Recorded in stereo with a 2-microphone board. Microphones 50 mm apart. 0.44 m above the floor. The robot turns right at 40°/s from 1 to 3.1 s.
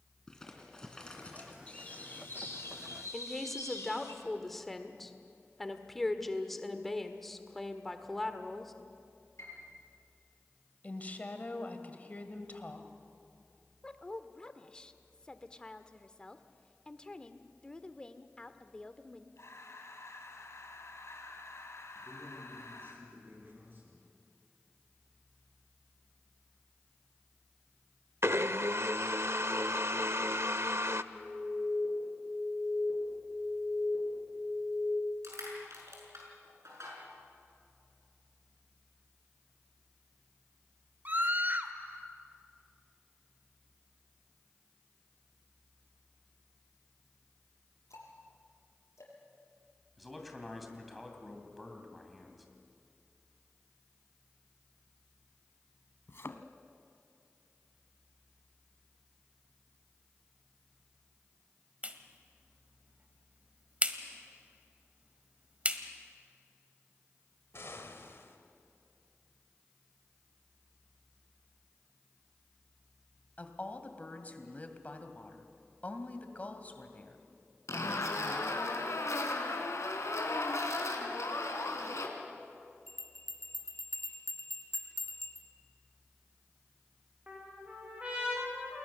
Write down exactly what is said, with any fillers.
In cases of doubtful descent and of peerages in abeyance claimed by collaterals, in shadow I could hear them talk. What old rubbish, said the child to herself, and turning, threw the ring out of the open window. His electronized metallic robe burned my hands. Of all the birds who lived by the water, only the gulls were there.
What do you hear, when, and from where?
0.3 s crumpling: 15° left (ahead or behind), 3 m; by 1.6 s 35° left (ahead or behind), 3 m
1.7 s a bird: 20° left, 6.5 m; by 4.1 s 80° left, 6.5 m
3.1 s a woman speaking: 5° left (ahead or behind), 1.5 m
9.4 s a piano: 75° left (ahead or behind), 7 m
10.8 s a woman speaking: 30° left (ahead or behind), 2 m
13.8 s a woman speaking: 20° left (ahead or behind), 1.0 m
19.4 s breathing: 70° left (ahead or behind), 3 m
21.9 s a man speaking: 45° right (ahead or behind), 9 m
28.2 s a blender: 65° right (ahead or behind), 0.5 m
31.1 s an alarm: 10° right (ahead or behind), 9.5 m
35.2 s crushing: 75° right (ahead or behind), 6.5 m
41.0 s a scream: 40° right (ahead or behind), 1.6 m
47.9 s ticking: 85° left, 5.5 m
50.0 s a man speaking: centre (ahead or behind), 3 m
56.1 s a thud: 60° left (ahead or behind), 1.0 m
61.8 s a clap: 30° right (ahead or behind), 1.6 m
67.5 s an explosion: 60° left (ahead or behind), 2.0 m
73.4 s a woman speaking: 30° left (ahead or behind), 2 m
77.7 s a zipper: 80° left, 3.5 m
82.9 s a bell: 80° left, 3 m
87.3 s a trumpet: 25° right (ahead or behind), 9 m